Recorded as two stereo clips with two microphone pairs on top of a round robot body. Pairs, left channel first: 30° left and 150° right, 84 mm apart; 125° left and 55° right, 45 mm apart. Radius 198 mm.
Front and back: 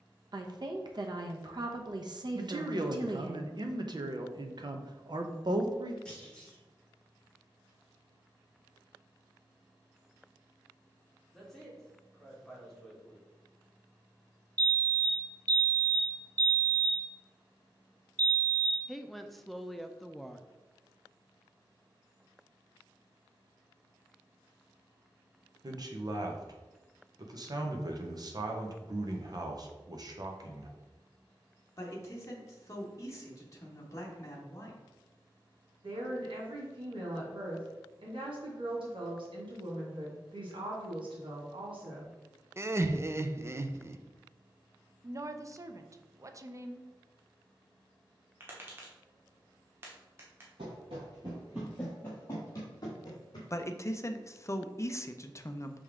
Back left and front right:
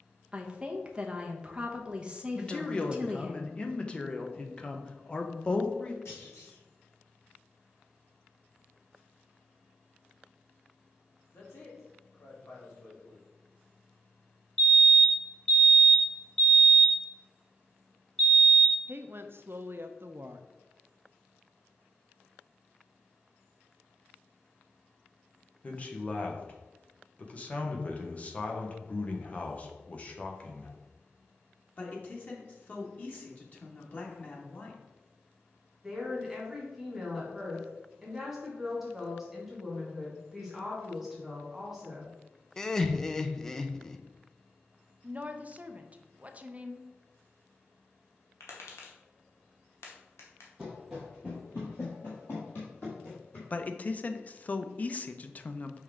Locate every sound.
0.3 s a woman speaking: 125° right, 1.1 m
2.4 s a man speaking: 175° right, 1.0 m
6.0 s a clunk: 110° left, 2.5 m
11.3 s a man speaking: 110° left, 3 m
14.6 s a fire alarm: 170° right, 2 m
18.9 s a woman speaking: 55° right, 0.7 m
25.6 s a man speaking: 175° left, 1.3 m
31.8 s a man speaking: 80° left, 1.7 m
35.8 s a woman speaking: 140° right, 2 m
42.6 s laughter: 175° left, 0.8 m
45.0 s a woman speaking: 110° right, 0.7 m
48.4 s tapping: 145° left, 0.9 m
50.6 s running footsteps: 135° right, 1.1 m; by 53.4 s 70° left, 1.7 m
53.5 s a man speaking: 75° left, 0.7 m